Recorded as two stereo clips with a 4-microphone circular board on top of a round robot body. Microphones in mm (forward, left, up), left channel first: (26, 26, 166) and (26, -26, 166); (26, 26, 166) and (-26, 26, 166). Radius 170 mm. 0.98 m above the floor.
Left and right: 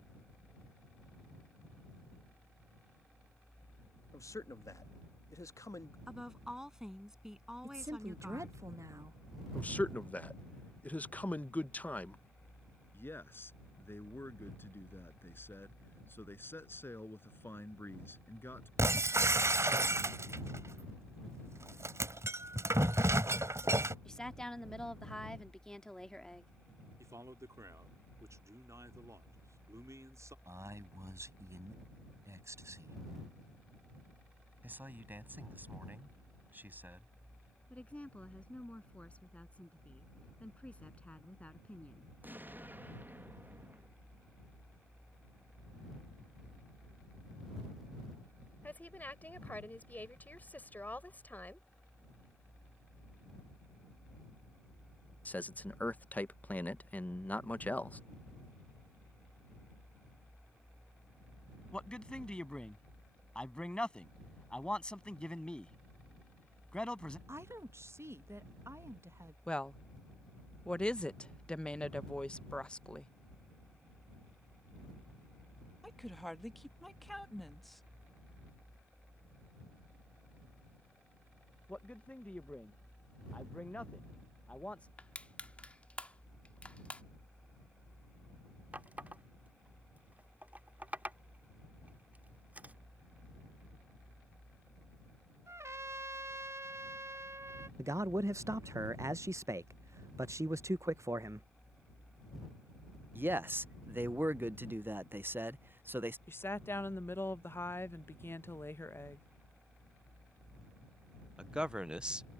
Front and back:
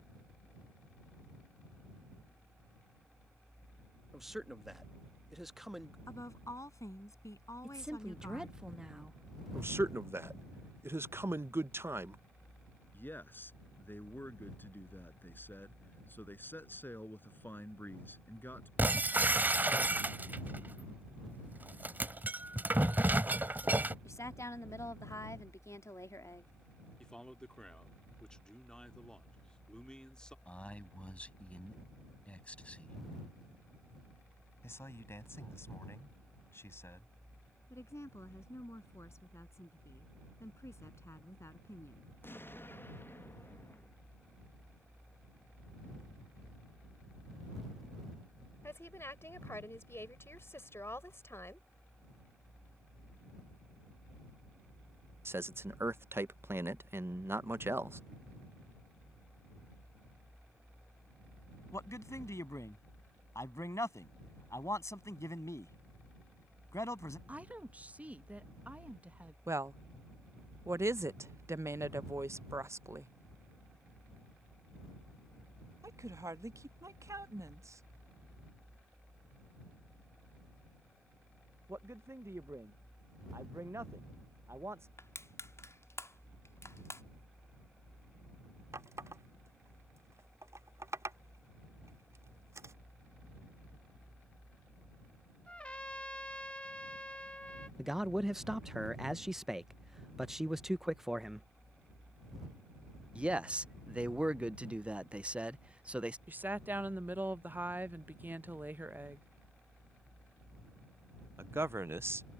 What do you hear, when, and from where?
4.1 s a man speaking: 95° left
6.1 s a woman speaking: 10° right
7.6 s a woman speaking: 105° right
9.6 s a man speaking: 145° left
12.9 s a man speaking: 45° left
18.8 s breaking glass: 125° right
24.1 s a woman speaking: 10° left
27.0 s a man speaking: 75° right
30.4 s a man speaking: 70° right
34.6 s a man speaking: 40° right
37.7 s a woman speaking: 25° left
42.2 s an explosion: 40° right
48.6 s a woman speaking: 35° left
55.2 s a man speaking: 145° left
61.7 s a man speaking: 20° left
67.3 s a woman speaking: 120° right
69.5 s a woman speaking: 160° left
75.8 s a woman speaking: 175° left
81.7 s a man speaking: 155° left
85.0 s crushing: 25° left
88.7 s a running tap: 150° right
95.5 s a trumpet: 70° right
97.8 s a man speaking: 100° right
103.2 s a man speaking: 120° right
106.3 s a woman speaking: 130° left
111.4 s a man speaking: 160° right